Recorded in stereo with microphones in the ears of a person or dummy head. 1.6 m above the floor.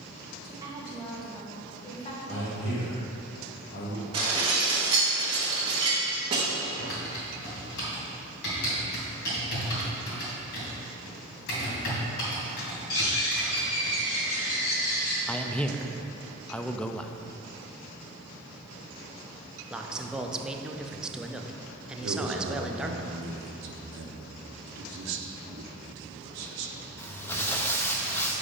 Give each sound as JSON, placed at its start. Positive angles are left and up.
{"t": 0.4, "sound": "a woman speaking", "side_deg": -25, "distance_m": 1.5}
{"t": 2.3, "sound": "a man speaking", "side_deg": 70, "distance_m": 2.0}
{"t": 4.1, "sound": "dishes clattering", "side_deg": -25, "distance_m": 1.4}
{"t": 6.8, "sound": "typing on a keyboard", "side_deg": 60, "distance_m": 2.5}
{"t": 12.9, "sound": "a bird", "side_deg": 85, "distance_m": 2.0}
{"t": 15.3, "sound": "a man speaking", "side_deg": 5, "distance_m": 0.5}
{"t": 19.7, "sound": "a man speaking", "side_deg": -5, "distance_m": 0.6}
{"t": 22.0, "sound": "a man speaking", "side_deg": -70, "distance_m": 1.0}
{"t": 27.0, "sound": "crumpling", "side_deg": 10, "distance_m": 0.9}